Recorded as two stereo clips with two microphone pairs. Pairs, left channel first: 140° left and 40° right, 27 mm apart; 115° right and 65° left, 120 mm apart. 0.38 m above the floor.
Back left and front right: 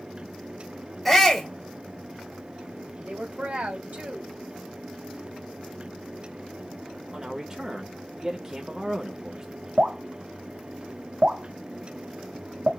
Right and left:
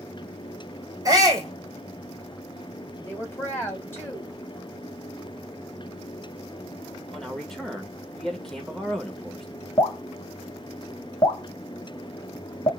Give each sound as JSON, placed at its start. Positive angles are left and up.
{"t": 1.1, "sound": "a shout", "azimuth_deg": 60, "distance_m": 1.7}
{"t": 3.0, "sound": "a woman speaking", "azimuth_deg": -45, "distance_m": 1.9}
{"t": 7.1, "sound": "a man speaking", "azimuth_deg": -40, "distance_m": 0.8}
{"t": 9.8, "sound": "dripping", "azimuth_deg": -65, "distance_m": 1.5}